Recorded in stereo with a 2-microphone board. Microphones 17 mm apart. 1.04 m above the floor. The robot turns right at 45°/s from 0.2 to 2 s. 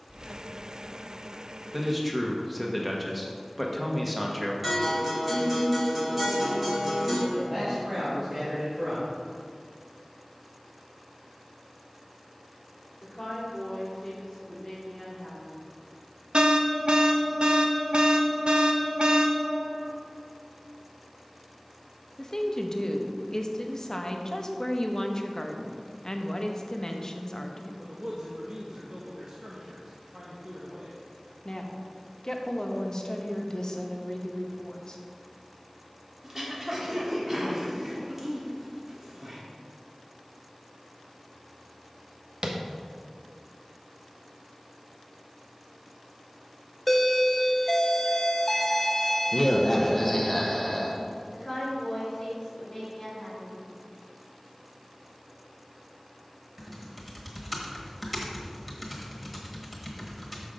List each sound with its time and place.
0.1 s keys jangling: 70° right, 1.3 m; by 1.6 s 5° right, 1.3 m
1.7 s a man speaking: 20° right (ahead or behind), 1.2 m; by 4.5 s 5° right (ahead or behind), 1.2 m
4.6 s a guitar: 5° right (ahead or behind), 3 m
7.3 s a man speaking: 25° right (ahead or behind), 1.5 m
13.0 s a woman speaking: 35° left (ahead or behind), 3 m
16.3 s an alarm: 75° right (ahead or behind), 0.8 m
22.2 s a woman speaking: 30° left (ahead or behind), 0.8 m
27.8 s a man speaking: 50° right (ahead or behind), 1.0 m
31.4 s a woman speaking: 40° left (ahead or behind), 1.0 m
36.2 s throat clearing: 20° right (ahead or behind), 1.4 m
42.4 s tapping: 50° right (ahead or behind), 0.8 m
46.9 s a doorbell: 10° left (ahead or behind), 0.8 m
51.3 s a woman speaking: 25° left (ahead or behind), 2.5 m
56.6 s typing on a keyboard: 5° right (ahead or behind), 1.3 m